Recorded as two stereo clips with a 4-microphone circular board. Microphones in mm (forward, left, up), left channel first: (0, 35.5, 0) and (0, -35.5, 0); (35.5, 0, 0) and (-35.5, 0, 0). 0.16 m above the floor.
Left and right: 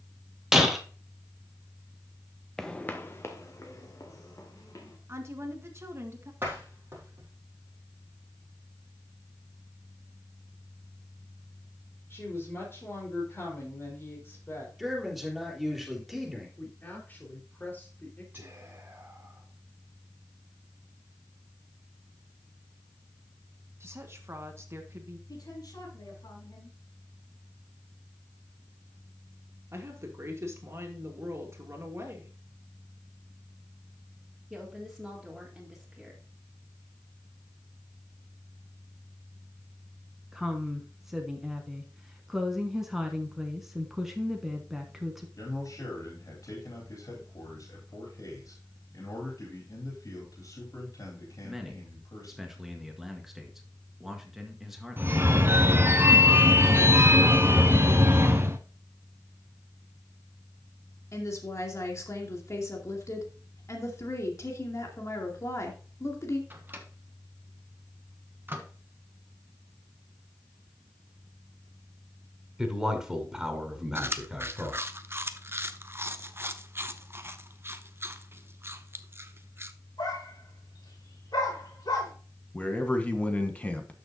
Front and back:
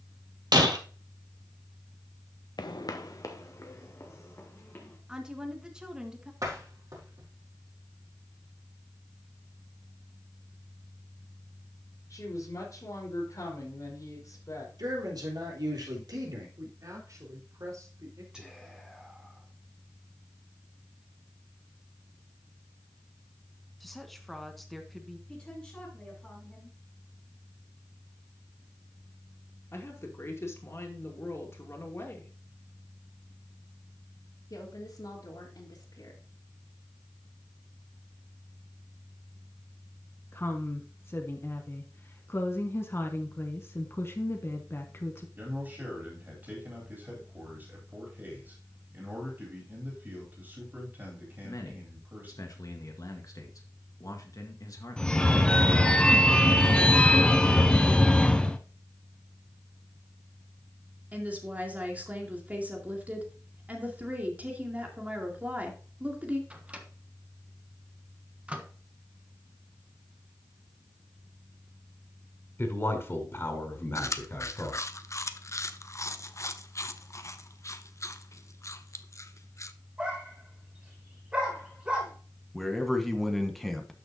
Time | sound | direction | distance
0.5 | breaking glass | 175° right | 1.4 m
2.6 | footsteps | 5° left | 0.9 m
5.1 | a woman speaking | 105° right | 1.5 m
6.4 | a door slam | 145° right | 4 m
12.1 | a woman speaking | 35° left | 4.5 m
14.8 | a man speaking | straight behind | 3.5 m
16.6 | a woman speaking | 150° left | 3 m
18.3 | whispering | 105° right | 1.9 m
23.8 | a woman speaking | 85° right | 1.3 m
25.3 | a woman speaking | 70° left | 5 m
29.7 | a woman speaking | 45° right | 2.5 m
34.5 | a woman speaking | 5° right | 3 m
40.3 | a woman speaking | 10° right | 1.2 m
45.4 | a man speaking | 120° left | 4 m
51.4 | a man speaking | 5° right | 1.8 m
55.0 | a phone ringing | 70° right | 0.8 m
61.1 | a woman speaking | 120° left | 2.5 m
66.5 | a microwave | 125° right | 1.2 m
72.6 | a man speaking | 15° right | 2 m
74.0 | chewing | 40° right | 0.6 m
80.0 | a dog barking | 105° left | 3.5 m
82.5 | a man speaking | 85° left | 1.1 m